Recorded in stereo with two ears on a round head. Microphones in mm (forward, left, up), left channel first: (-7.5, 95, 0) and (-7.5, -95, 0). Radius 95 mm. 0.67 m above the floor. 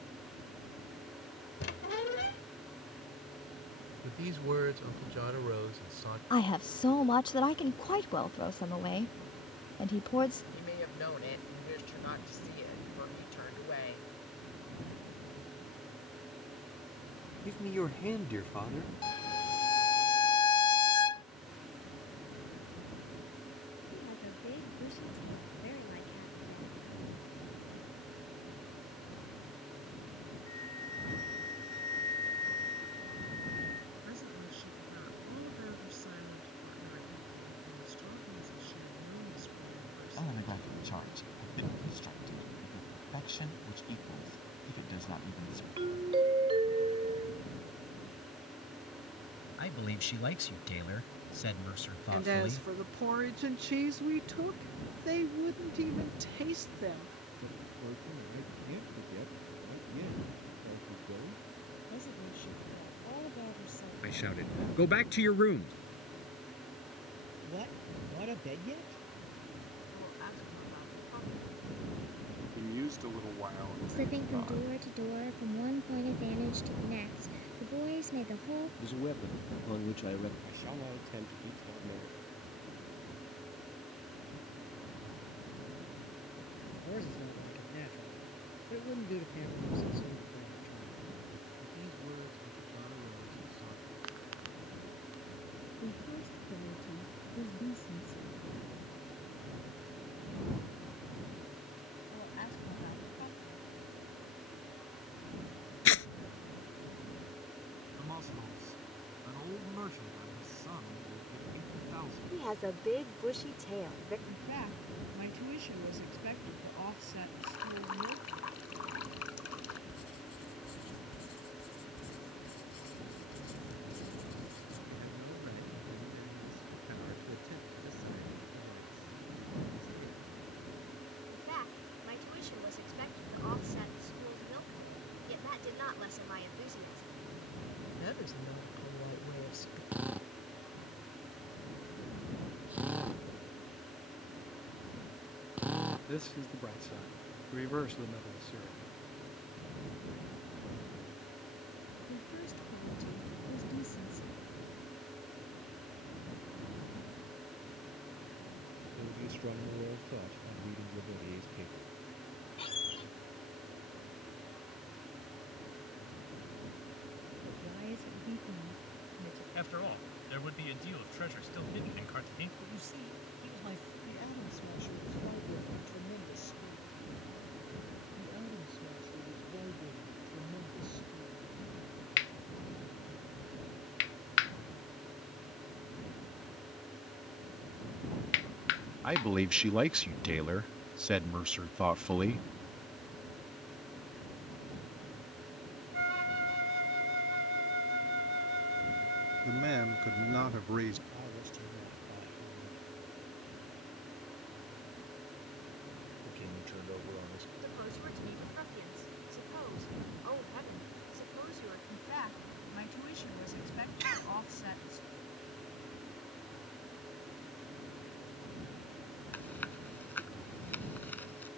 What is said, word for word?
With these words, Uncle John arose and sought... I have so much that I can quite well throw some away. And he poured... He may have known it and wished her not to see it, for he turned away. Give me your hand, dear father. Like a big bushy tail, very like Catherine. Presently she forgot all about her silent partner at Hickory in the strawberries as she had known the squire first. Holographic charts have been constructed with a perfection which equals, if it does not even surpass. I believe she likes you, Taylor, said Mercer thoughtfully. And as for the porridge and cheese we took, they wouldn't even taste them. Such a fortune I can't forget, not yet. Shall we go? Presently she forgot all about herself. I shouted, go back to your room. What? Not a bed yet? I will ask him about the property. He mused a little while. Slipping from door to door, from one point of vantage to the next, the boys made the whole... There's a weapon upon which I reckon I shall not attempt a detailed narrative. The horses don't like it, naturally, but it wouldn't do to pamper them so soon before our return. With these words, Uncle John arose and sought... The first quality is decency. I will ask him about the property. The Musgroves. An old merchant and his son will give eighty thousand. He has a big bushy tail. In fact, my tuition was expected to offset the school's milk rate. I have no right within the municipal power to attempt to decide the rights of his estate. In fact, my tuition was expected to offset the school's milk bill, yet that did not lessen my enthusiasm. That is not a polite way of speaking. This is the bright side, the reverse of the metal of Syria. The first quality is decency. There will be a stronger royal thought on reading Leverrier's paper. But why is it weeping, Mitchell? After all, there would be a deal of treasure still hidden in Cartagena. But you see, he was my... F the Atom Smasher was vibrating at tremendous speed. The Atom Smasher was vibrating at tremendous speed. I believe she likes you, Taylor, said Mercer thoughtfully. The man could not have raised... I was to not buy hunger. Became he turned over on us. Suppose you were to meet with ruffians. Suppose, oh heaven, suppose you were... In fact, my tuition was expected to offset...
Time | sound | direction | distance
1.6 | a squeak | 50° left (ahead or behind) | ?
4.0 | a man speaking | 65° right (ahead or behind) | ?
6.3 | a woman speaking | 20° left (ahead or behind) | ?
10.5 | a woman speaking | 65° left (ahead or behind) | ?
17.4 | a man speaking | 10° left (ahead or behind) | ?
19.0 | a violin | 25° left (ahead or behind) | ?
23.9 | a woman speaking | 60° left (ahead or behind) | ?
30.5 | a flute | 80° left | ?
34.0 | a woman speaking | 70° right (ahead or behind) | ?
40.2 | a man speaking | 20° left (ahead or behind) | ?
45.8 | a doorbell | 25° right (ahead or behind) | ?
49.6 | a man speaking | 60° left (ahead or behind) | ?
52.1 | a woman speaking | 50° right (ahead or behind) | ?
57.4 | a man speaking | 60° right (ahead or behind) | ?
61.9 | a woman speaking | 40° left (ahead or behind) | ?
64.0 | a man speaking | 50° left (ahead or behind) | ?
67.5 | a man speaking | 35° right (ahead or behind) | ?
69.9 | a woman speaking | 75° left (ahead or behind) | ?
72.5 | a man speaking | 15° right (ahead or behind) | ?
73.9 | a woman speaking | 40° right (ahead or behind) | ?
78.8 | a man speaking | 25° left (ahead or behind) | ?
80.5 | a man speaking | 15° right (ahead or behind) | ?
86.8 | a man speaking | 40° left (ahead or behind) | ?
91.6 | a man speaking | 25° right (ahead or behind) | ?
94.0 | footsteps | 70° right (ahead or behind) | ?
95.8 | a woman speaking | 30° left (ahead or behind) | ?
102.1 | a woman speaking | 40° left (ahead or behind) | ?
105.8 | tearing paper | 70° left (ahead or behind) | ?
108.0 | a man speaking | 15° right (ahead or behind) | ?
112.3 | a woman speaking | centre (ahead or behind) | ?
114.3 | a woman speaking | 85° right | ?
117.4 | dripping | 80° left | ?
119.9 | writing | 75° left (ahead or behind) | ?
124.9 | a man speaking | 85° right | ?
131.3 | a woman speaking | 75° right (ahead or behind) | ?
138.0 | a woman speaking | 60° left (ahead or behind) | ?
139.9 | a drill | 10° right (ahead or behind) | ?
146.1 | a man speaking | 5° left (ahead or behind) | ?
152.1 | a woman speaking | 60° left (ahead or behind) | ?
159.0 | a man speaking | 45° right (ahead or behind) | ?
162.6 | a squeak | 25° left (ahead or behind) | ?
167.4 | a woman speaking | 35° right (ahead or behind) | ?
169.5 | a man speaking | 65° left (ahead or behind) | ?
172.6 | a man speaking | 35° right (ahead or behind) | ?
174.1 | a woman speaking | 50° left (ahead or behind) | ?
178.2 | a woman speaking | 20° right (ahead or behind) | ?
182.2 | cutlery clinking | 55° left (ahead or behind) | ?
189.0 | a man speaking | 5° right (ahead or behind) | ?
195.9 | a flute | 70° right (ahead or behind) | ?
199.4 | a man speaking | 55° right (ahead or behind) | ?
201.1 | a man speaking | 40° right (ahead or behind) | ?
206.2 | a man speaking | 30° right (ahead or behind) | ?
207.6 | a woman speaking | 75° right (ahead or behind) | ?
211.9 | a woman speaking | 70° left (ahead or behind) | ?
214.0 | a cough | 70° right (ahead or behind) | ?
219.3 | chewing | 10° left (ahead or behind) | ?